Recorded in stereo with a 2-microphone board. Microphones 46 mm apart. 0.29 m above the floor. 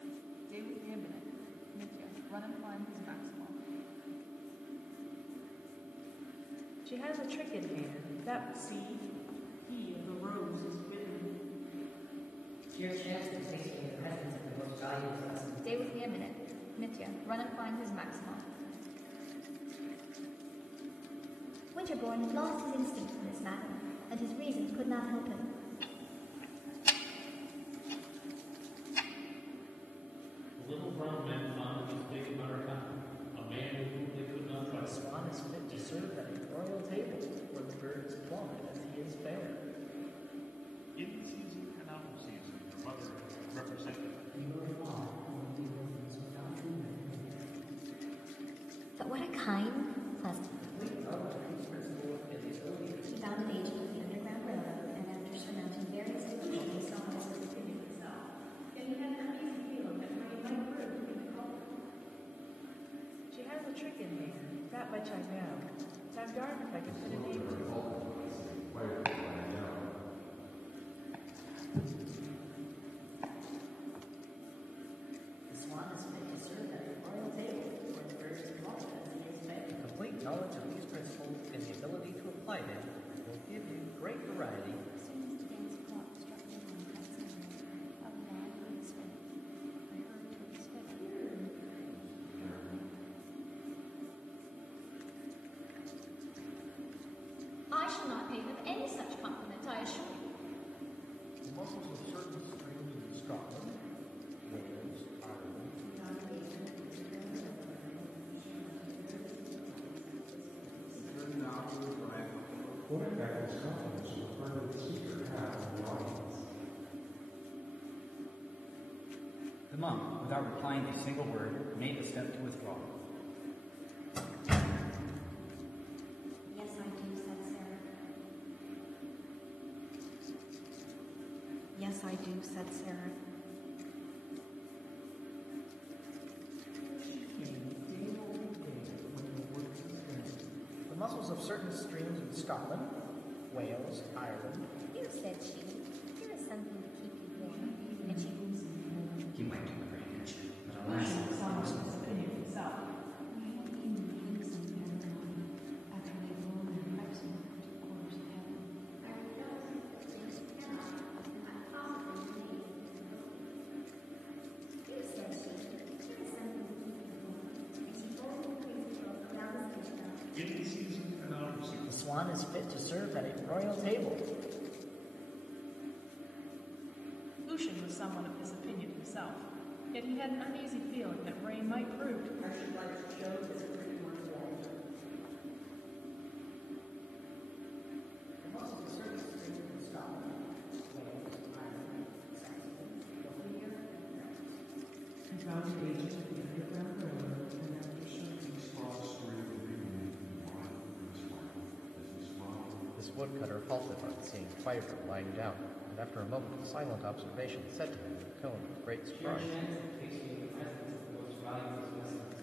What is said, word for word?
Stay with me a minute. Make your run and climb his maximal. She has a trick in hand. That see, he of the rose is bitten. Your chance to taste in the presence of the most valuable lesson. Stay with me a minute. Nitya, run and find his maxima. Winterborn had lost his instinct in this matter, and his reasons could not help him. The little brown man found a mistake in America, a man with whom they could not trust. The swan is fit to serve at a royal table, where the birds plummet as he is fair. In season and out of season, your mother represented. But what a kind husband. He found an agent of the Underground Railroad, and after surmounting various difficulties, saw how this was fitting himself. Then he had an uneasy feeling that Honey might prove to be the culprit. She has a trick in hand, that much I know. So I'm darned if I could fit a name to it. The swan is fit to serve at a royal table, where the birds plummet as he is fed. Complete knowledge of these principles and the ability to apply them will give you great variety. As soon as today's clock struck the one outside a man with his faith, I heard to his faith. I shall not pay him any such compliment, I assure you. The muscles of certain streams in Scotland, Wales, Ireland, quarterback in Scotland is referred to the secret half of the audience. The monk, without replying a single word, made a step to withdraw. Yes, I do, said Sarah. Yes, I do, said Sarah. The muscles of certain streams in Scotland, Wales, Ireland. You said she. Here is something to keep you warm. And she moves. He might do a great picture, but alas, it's not his opinion himself. The swan is fit to serve at a royal table. Lucian was someone of his opinion himself, yet he had an uneasy feeling that rain might prove to pressure like to show his pretty one's wallet. The muscles of certain streams in Scotland, Wales, Ireland, Saxony, Bohemia, and France. He found the agent of the Underground Railroad, and after certain spots through the This woodcutter halted on seeing Fiver lying down, and after a moment of silent observation said to him in a tone of great surprise,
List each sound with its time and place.
0.5 s a woman speaking: 50° right (ahead or behind), 1.4 m
6.9 s a woman speaking: 5° left (ahead or behind), 1.1 m
8.6 s a woman speaking: 65° left (ahead or behind), 2.5 m
12.7 s a man speaking: 75° left (ahead or behind), 5.5 m
15.6 s a woman speaking: 30° left (ahead or behind), 1.1 m
21.8 s a woman speaking: 25° right (ahead or behind), 1.0 m
25.8 s ticking: 70° left (ahead or behind), 0.5 m
30.6 s a man speaking: 5° left (ahead or behind), 6 m
34.8 s a man speaking: centre (ahead or behind), 1.4 m
41.0 s a man speaking: 40° left (ahead or behind), 1.9 m
44.3 s a man speaking: 60° right (ahead or behind), 4 m
49.0 s a woman speaking: 20° left (ahead or behind), 1.0 m
50.5 s a man speaking: 35° left (ahead or behind), 5.5 m
53.1 s a woman speaking: 40° right (ahead or behind), 3 m
56.4 s a woman speaking: 45° right (ahead or behind), 5.5 m
63.3 s a woman speaking: 20° left (ahead or behind), 1.2 m
66.9 s a man speaking: 55° left (ahead or behind), 3.5 m
69.0 s chopping: 50° right (ahead or behind), 1.1 m
75.5 s a man speaking: 60° right (ahead or behind), 3 m
79.7 s a man speaking: 30° left (ahead or behind), 1.4 m
85.0 s a woman speaking: 20° right (ahead or behind), 1.4 m
90.9 s a man speaking: 45° left (ahead or behind), 6 m
97.7 s a woman speaking: 20° left (ahead or behind), 1.5 m
101.5 s a man speaking: 35° left (ahead or behind), 1.6 m
105.8 s a woman speaking: 75° right (ahead or behind), 6 m
111.0 s a man speaking: 65° left (ahead or behind), 3 m
112.9 s a man speaking: 80° right, 4.5 m
119.7 s a man speaking: 40° left (ahead or behind), 1.7 m
124.2 s a door slam: 15° left (ahead or behind), 1.0 m
126.5 s a woman speaking: 15° left (ahead or behind), 1.8 m
131.8 s a woman speaking: 20° right (ahead or behind), 1.1 m
136.8 s a woman speaking: 60° left (ahead or behind), 3 m
140.9 s a man speaking: 5° right (ahead or behind), 1.5 m
144.9 s a woman speaking: 30° right (ahead or behind), 1.1 m
147.3 s a woman speaking: 35° right (ahead or behind), 5 m
149.3 s a man speaking: 5° left (ahead or behind), 4.5 m
150.9 s a woman speaking: 45° right (ahead or behind), 1.8 m
153.3 s a woman speaking: 20° left (ahead or behind), 2.5 m
159.0 s a woman speaking: 75° right (ahead or behind), 5 m
164.9 s a woman speaking: 70° left (ahead or behind), 3.5 m
170.4 s a man speaking: 15° right (ahead or behind), 4.5 m
171.9 s a man speaking: 35° left (ahead or behind), 1.1 m
177.5 s a woman speaking: 5° right (ahead or behind), 1.6 m
182.4 s a woman speaking: 75° right (ahead or behind), 7 m
188.4 s a man speaking: 50° left (ahead or behind), 4.5 m
195.3 s a woman speaking: 55° right (ahead or behind), 2.5 m
198.4 s a man speaking: 10° right (ahead or behind), 2 m
203.0 s a man speaking: 30° right (ahead or behind), 0.9 m
209.1 s a man speaking: 25° left (ahead or behind), 7 m